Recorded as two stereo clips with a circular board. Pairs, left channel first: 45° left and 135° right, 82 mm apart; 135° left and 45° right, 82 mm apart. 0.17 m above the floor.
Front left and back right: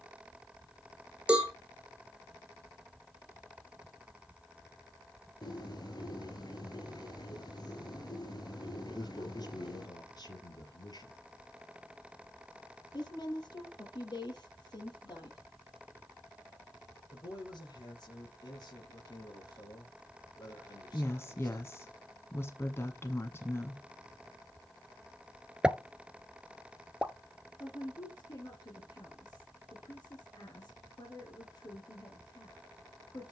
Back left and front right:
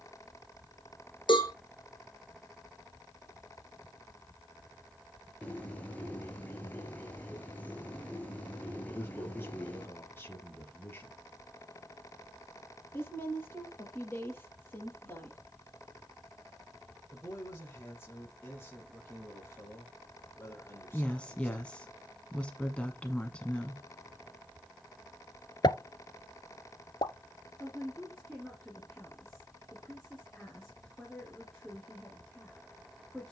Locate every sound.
1.3 s a cowbell: 150° left, 2.5 m
5.4 s a bird: 65° left, 3 m
8.9 s a man speaking: 75° left, 3 m
12.9 s a woman speaking: 70° left, 5.5 m
17.1 s a man speaking: 75° left, 5.5 m
20.9 s a woman speaking: 70° left, 1.2 m
25.6 s a pop: 145° left, 0.5 m
27.6 s a woman speaking: 50° left, 2.5 m